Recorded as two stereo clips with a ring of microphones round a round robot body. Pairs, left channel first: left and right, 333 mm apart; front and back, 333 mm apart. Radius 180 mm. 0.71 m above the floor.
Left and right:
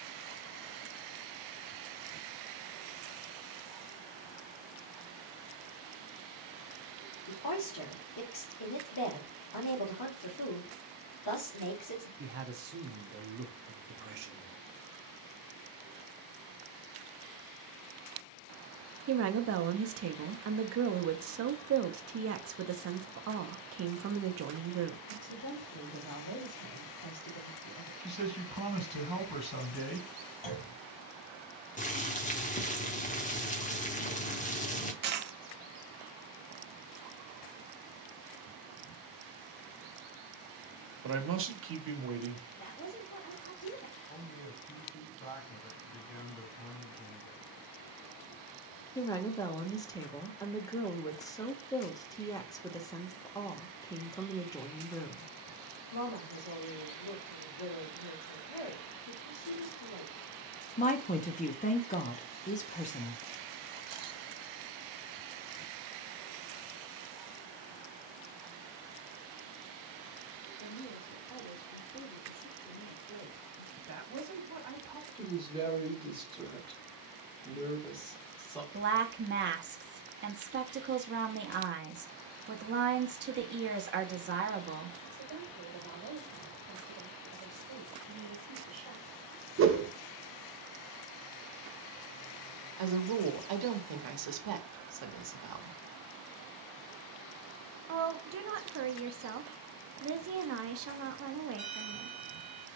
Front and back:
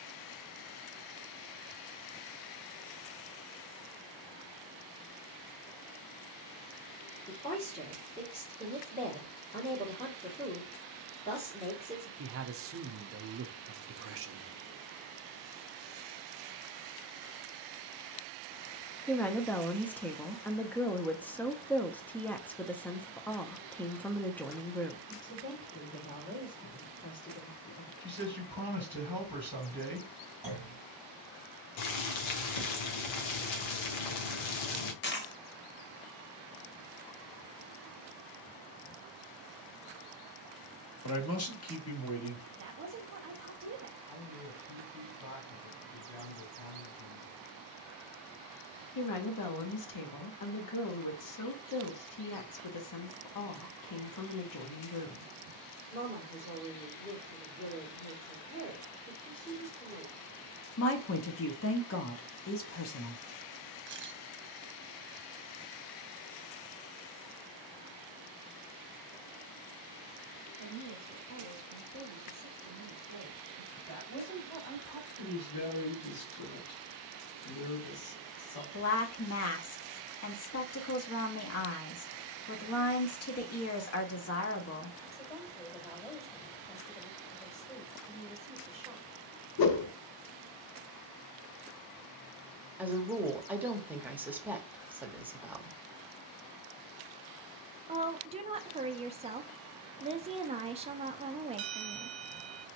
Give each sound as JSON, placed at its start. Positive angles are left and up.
{"t": 7.3, "sound": "a woman speaking", "azimuth_deg": 75, "distance_m": 1.7}
{"t": 12.2, "sound": "a man speaking", "azimuth_deg": -145, "distance_m": 0.7}
{"t": 19.1, "sound": "a woman speaking", "azimuth_deg": -85, "distance_m": 0.6}
{"t": 25.1, "sound": "a woman speaking", "azimuth_deg": 65, "distance_m": 1.2}
{"t": 28.0, "sound": "a man speaking", "azimuth_deg": 85, "distance_m": 2.5}
{"t": 30.4, "sound": "a clunk", "azimuth_deg": 95, "distance_m": 1.6}
{"t": 31.8, "sound": "boiling", "azimuth_deg": 20, "distance_m": 0.8}
{"t": 35.0, "sound": "a dropped coin", "azimuth_deg": -45, "distance_m": 0.6}
{"t": 41.0, "sound": "a man speaking", "azimuth_deg": -40, "distance_m": 1.2}
{"t": 42.5, "sound": "a woman speaking", "azimuth_deg": 145, "distance_m": 0.7}
{"t": 44.1, "sound": "a man speaking", "azimuth_deg": 20, "distance_m": 2.0}
{"t": 49.0, "sound": "a woman speaking", "azimuth_deg": 10, "distance_m": 0.8}
{"t": 55.9, "sound": "a woman speaking", "azimuth_deg": 75, "distance_m": 1.7}
{"t": 60.8, "sound": "a woman speaking", "azimuth_deg": 30, "distance_m": 0.5}
{"t": 63.9, "sound": "a camera shutter", "azimuth_deg": -120, "distance_m": 0.9}
{"t": 70.6, "sound": "a woman speaking", "azimuth_deg": 175, "distance_m": 1.5}
{"t": 73.8, "sound": "a woman speaking", "azimuth_deg": -60, "distance_m": 1.5}
{"t": 75.2, "sound": "a woman speaking", "azimuth_deg": 10, "distance_m": 1.6}
{"t": 78.7, "sound": "a woman speaking", "azimuth_deg": -35, "distance_m": 0.9}
{"t": 85.0, "sound": "a woman speaking", "azimuth_deg": -70, "distance_m": 1.5}
{"t": 89.6, "sound": "a whoosh", "azimuth_deg": -35, "distance_m": 0.6}
{"t": 92.8, "sound": "a woman speaking", "azimuth_deg": -95, "distance_m": 0.9}
{"t": 97.9, "sound": "a woman speaking", "azimuth_deg": -115, "distance_m": 0.5}
{"t": 101.6, "sound": "a bell", "azimuth_deg": -165, "distance_m": 0.6}